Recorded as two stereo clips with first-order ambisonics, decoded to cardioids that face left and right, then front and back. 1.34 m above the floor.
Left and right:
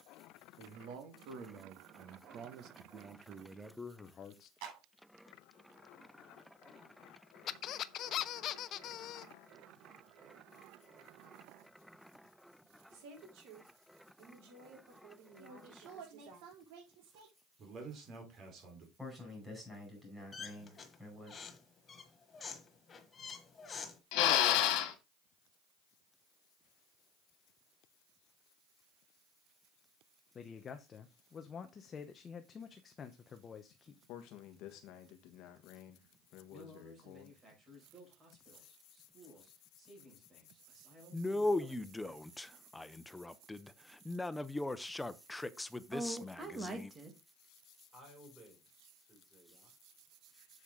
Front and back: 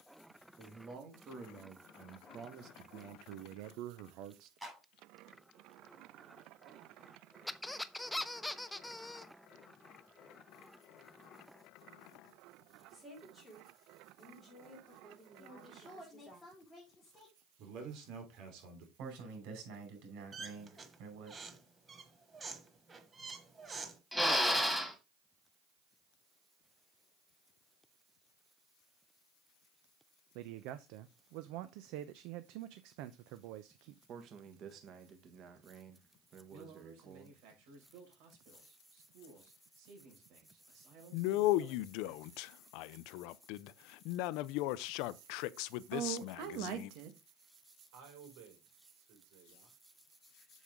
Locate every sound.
0.6 s a man speaking: 115° right, 3 m; by 4.5 s 135° left, 1.0 m
4.6 s a clap: 95° right, 7 m
7.5 s a squeak: 80° left, 0.5 m
12.9 s a woman speaking: 100° right, 6.5 m
15.4 s a woman speaking: 85° right, 4.5 m
17.6 s a man speaking: 145° right, 4 m
19.0 s a man speaking: 170° right, 5.5 m
20.3 s a squeak: 130° left, 1.2 m
24.1 s a drill: 90° left, 1.7 m
30.4 s a man speaking: 155° left, 0.8 m
34.1 s a man speaking: 125° left, 1.5 m
36.5 s a man speaking: 155° right, 5.5 m
41.1 s a man speaking: 5° left, 0.6 m
45.9 s a woman speaking: 165° right, 1.9 m
47.9 s a man speaking: 170° right, 5.5 m